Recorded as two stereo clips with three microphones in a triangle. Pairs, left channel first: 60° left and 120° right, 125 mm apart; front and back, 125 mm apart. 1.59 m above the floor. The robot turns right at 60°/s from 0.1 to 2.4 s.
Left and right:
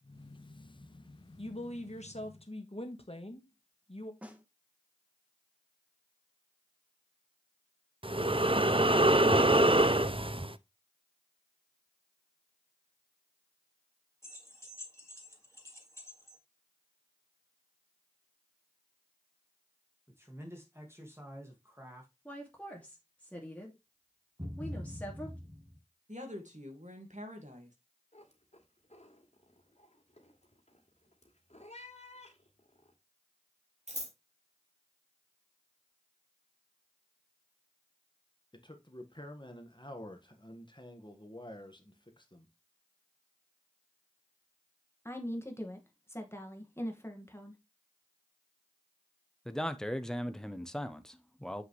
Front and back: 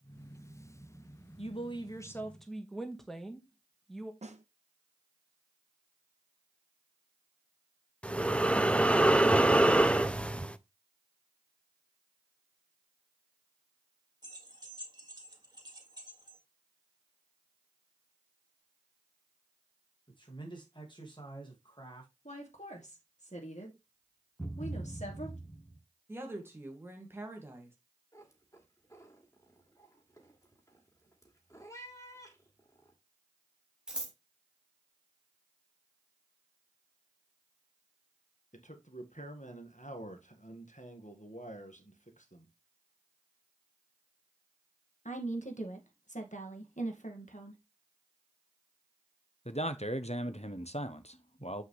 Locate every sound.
1.4 s a woman speaking: 25° left, 1.2 m; by 4.1 s 85° left, 1.2 m
4.2 s a snare drum: 160° left, 1.2 m
8.0 s breathing: 80° right, 0.5 m
14.2 s keys jangling: 125° left, 1.9 m
20.1 s a man speaking: 50° right, 2 m
22.2 s a woman speaking: 20° right, 2.5 m
24.4 s a thud: 80° right, 3.5 m
26.1 s a woman speaking: 110° right, 2.0 m
28.1 s a cat meowing: 60° left, 2 m
33.9 s scissors: 95° right, 3.5 m
38.5 s a man speaking: 10° left, 1.7 m
45.0 s a woman speaking: 10° right, 1.9 m
49.5 s a man speaking: 25° right, 0.7 m